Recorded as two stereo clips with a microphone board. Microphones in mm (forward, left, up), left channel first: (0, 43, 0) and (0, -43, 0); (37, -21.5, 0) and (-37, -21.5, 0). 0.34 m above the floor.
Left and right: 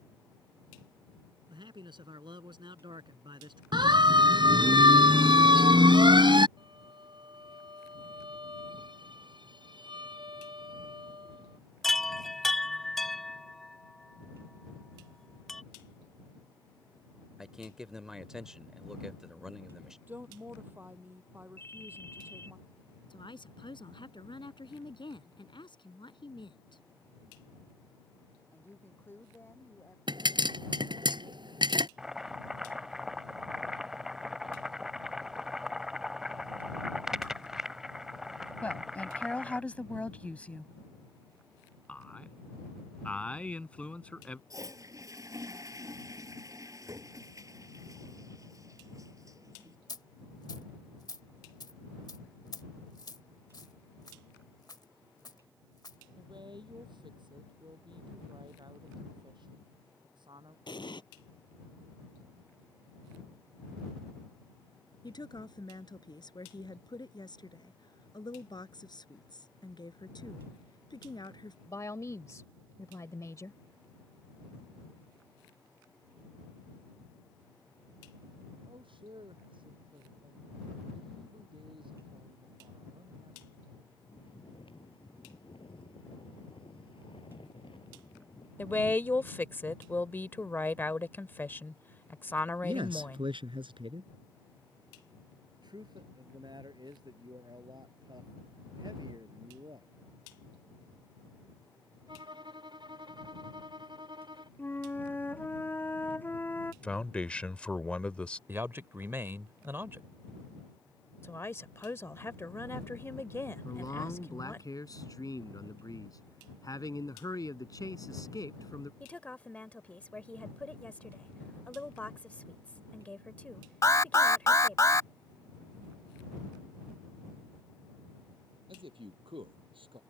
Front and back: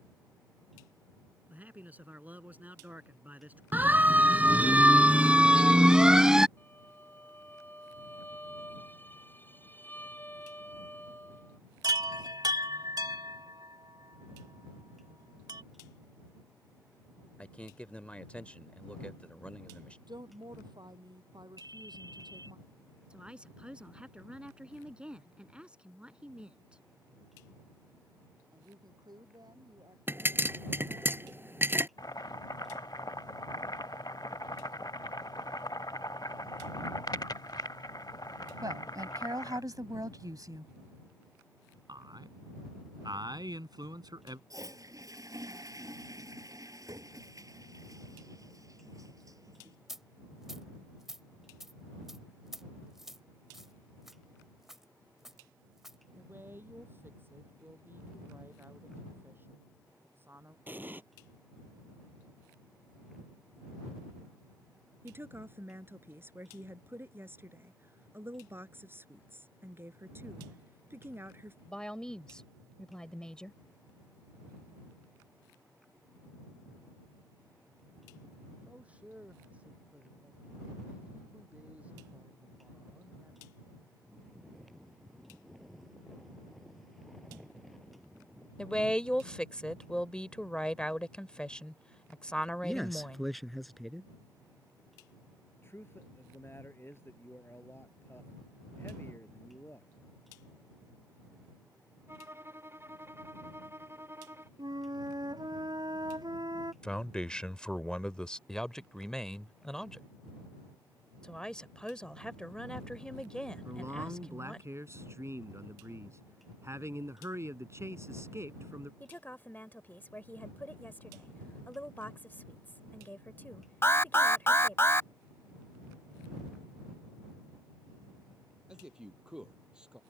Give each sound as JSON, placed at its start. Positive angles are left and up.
{"t": 1.5, "sound": "a man speaking", "azimuth_deg": -110}
{"t": 3.7, "sound": "a siren", "azimuth_deg": -115}
{"t": 6.6, "sound": "a violin", "azimuth_deg": -60}
{"t": 11.8, "sound": "a chime", "azimuth_deg": 175}
{"t": 17.4, "sound": "a man speaking", "azimuth_deg": -20}
{"t": 20.1, "sound": "a woman speaking", "azimuth_deg": -160}
{"t": 21.6, "sound": "a ringtone", "azimuth_deg": 155}
{"t": 23.1, "sound": "a woman speaking", "azimuth_deg": 105}
{"t": 28.5, "sound": "a woman speaking", "azimuth_deg": 155}
{"t": 30.1, "sound": "a pop", "azimuth_deg": -120}
{"t": 32.0, "sound": "boiling", "azimuth_deg": -5}
{"t": 38.6, "sound": "a woman speaking", "azimuth_deg": 160}
{"t": 41.9, "sound": "a man speaking", "azimuth_deg": 165}
{"t": 44.5, "sound": "a toilet flushing", "azimuth_deg": -140}
{"t": 49.9, "sound": "a dropped coin", "azimuth_deg": 95}
{"t": 56.2, "sound": "a woman speaking", "azimuth_deg": -120}
{"t": 60.7, "sound": "an explosion", "azimuth_deg": 115}
{"t": 65.0, "sound": "a woman speaking", "azimuth_deg": 120}
{"t": 71.7, "sound": "a woman speaking", "azimuth_deg": 75}
{"t": 78.7, "sound": "a man speaking", "azimuth_deg": -105}
{"t": 84.0, "sound": "snoring", "azimuth_deg": 90}
{"t": 88.6, "sound": "a woman speaking", "azimuth_deg": 60}
{"t": 92.6, "sound": "a man speaking", "azimuth_deg": -90}
{"t": 95.5, "sound": "a man speaking", "azimuth_deg": -55}
{"t": 102.1, "sound": "a violin", "azimuth_deg": -120}
{"t": 104.6, "sound": "a flute", "azimuth_deg": 155}
{"t": 106.8, "sound": "a man speaking", "azimuth_deg": 50}
{"t": 108.5, "sound": "a man speaking", "azimuth_deg": -75}
{"t": 111.2, "sound": "a woman speaking", "azimuth_deg": 70}
{"t": 113.7, "sound": "a man speaking", "azimuth_deg": 130}
{"t": 119.0, "sound": "a woman speaking", "azimuth_deg": 30}
{"t": 123.8, "sound": "an alarm", "azimuth_deg": 45}
{"t": 128.7, "sound": "a man speaking", "azimuth_deg": -100}